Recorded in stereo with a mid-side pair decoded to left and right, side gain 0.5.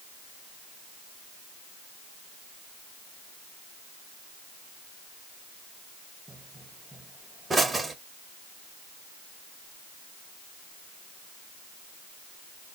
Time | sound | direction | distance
6.3 | a pop | 25° right | 1.2 m